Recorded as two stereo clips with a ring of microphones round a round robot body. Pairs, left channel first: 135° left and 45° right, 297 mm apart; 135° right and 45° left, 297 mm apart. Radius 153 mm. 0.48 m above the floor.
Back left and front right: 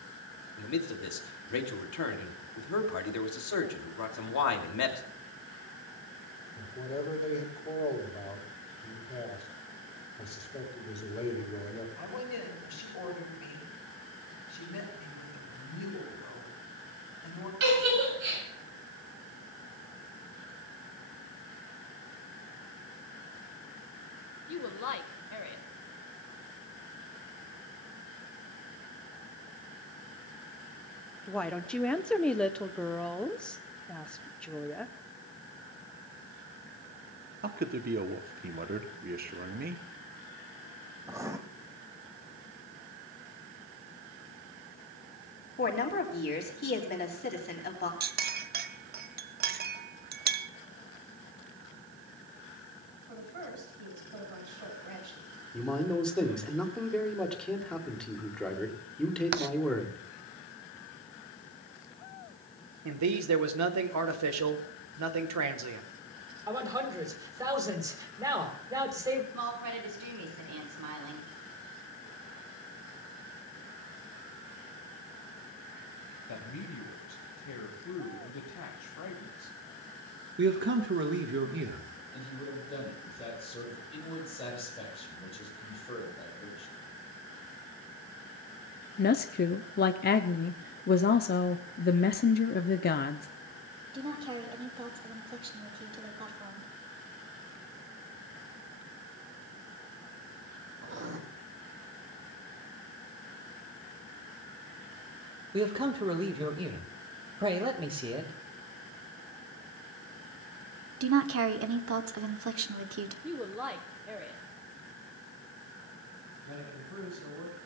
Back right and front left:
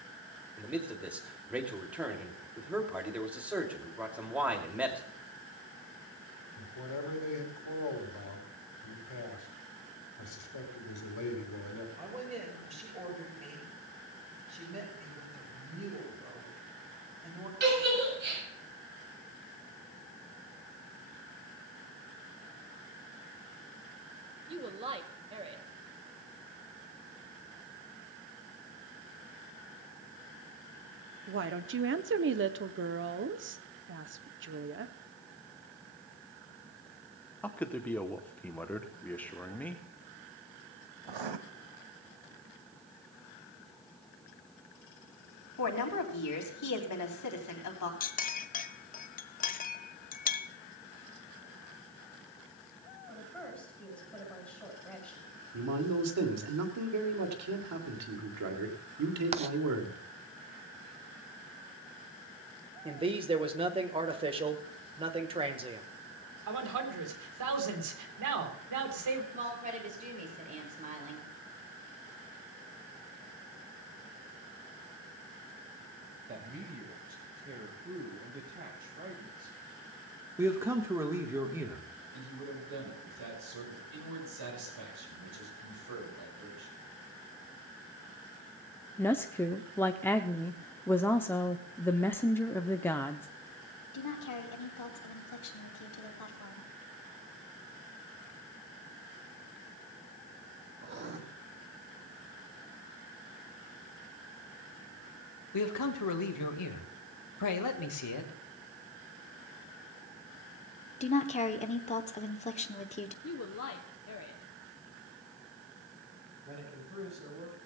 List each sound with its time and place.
0.6 s a man speaking: 130° left, 2.5 m
6.6 s a man speaking: 155° right, 3 m
12.0 s a woman speaking: 115° left, 8 m
17.6 s a giggle: 10° right, 7.5 m
24.5 s a woman speaking: 115° left, 1.7 m
31.3 s a woman speaking: 50° left, 0.9 m
37.4 s a man speaking: 55° right, 1.0 m
41.1 s writing: 35° left, 1.0 m
45.6 s a woman speaking: 165° right, 3 m
48.0 s a clink: 85° right, 0.6 m
53.1 s a woman speaking: 50° right, 6 m
55.5 s a man speaking: 50° left, 2 m
59.3 s writing: 15° right, 0.7 m
62.9 s a man speaking: 25° right, 1.5 m
66.5 s a man speaking: 35° left, 3 m
69.3 s a woman speaking: 20° right, 5 m
76.3 s a man speaking: 105° left, 2 m
80.4 s a man speaking: 30° right, 1.3 m
82.1 s a man speaking: 65° left, 6.5 m
89.0 s a woman speaking: 150° left, 0.7 m
93.9 s a woman speaking: 115° right, 3 m
100.8 s writing: 5° right, 2 m
105.5 s a man speaking: 115° right, 2.0 m
111.0 s a woman speaking: 75° right, 1.0 m
113.2 s a woman speaking: 130° right, 1.0 m
116.5 s a man speaking: 25° right, 6.5 m